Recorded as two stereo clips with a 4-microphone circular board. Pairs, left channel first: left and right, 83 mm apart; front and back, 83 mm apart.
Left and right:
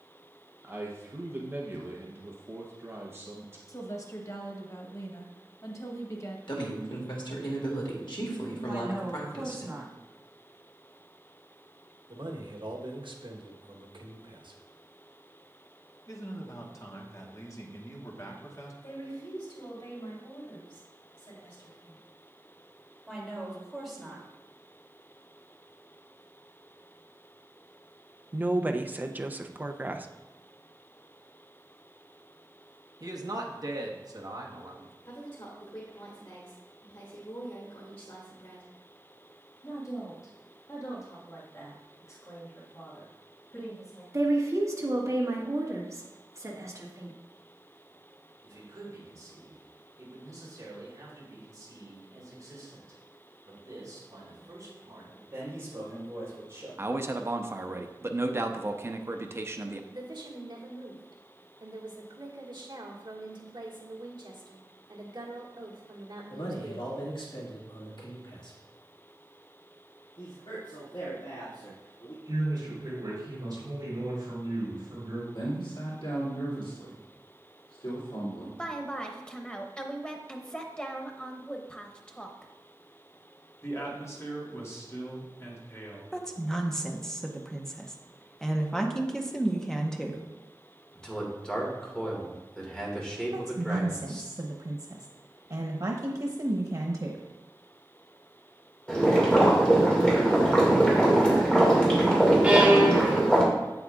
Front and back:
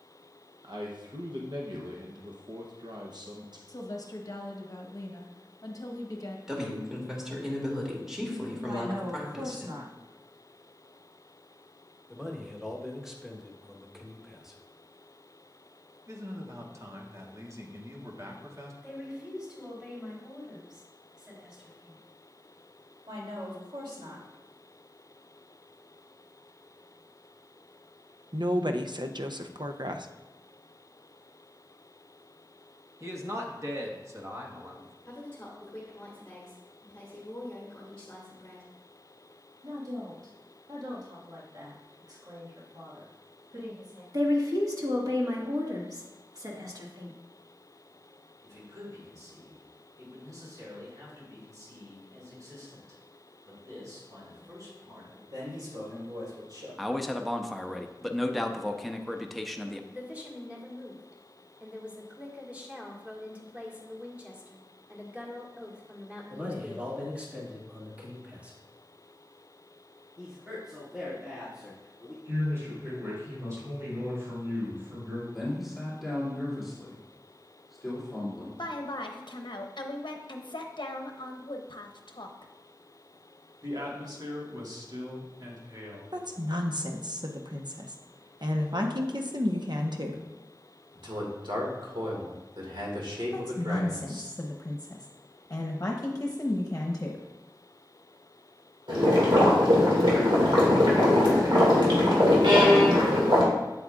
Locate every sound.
0.6 s a man speaking: 150° right, 0.7 m
3.7 s a woman speaking: 45° left, 1.1 m
6.5 s a man speaking: 95° left, 1.9 m
8.7 s a woman speaking: 150° right, 1.5 m
12.1 s a man speaking: 95° right, 1.2 m
16.1 s a man speaking: 135° left, 1.2 m
18.8 s a woman speaking: 100° left, 3.5 m
23.1 s a woman speaking: 175° right, 2.5 m
28.3 s a woman speaking: 155° right, 0.5 m
33.0 s a man speaking: 130° right, 1.2 m
35.1 s a woman speaking: 65° left, 1.5 m
39.6 s a woman speaking: 140° left, 1.6 m
44.1 s a woman speaking: 140° right, 1.6 m
48.4 s a man speaking: 135° right, 4 m
55.3 s a man speaking: 150° right, 4 m
56.8 s a man speaking: 90° right, 0.6 m
59.9 s a woman speaking: 110° right, 1.7 m
66.3 s a man speaking: 105° left, 1.8 m
70.2 s a man speaking: 100° left, 2 m
72.2 s a man speaking: 135° right, 4 m
75.3 s a man speaking: 95° left, 2.5 m
78.6 s a woman speaking: 15° left, 0.8 m
83.6 s a man speaking: 145° left, 1.7 m
86.1 s a woman speaking: 175° left, 0.9 m
91.0 s a man speaking: 170° left, 1.8 m
93.3 s a woman speaking: 55° right, 0.8 m
98.9 s boiling: 170° left, 2 m
102.4 s a violin: 165° right, 1.6 m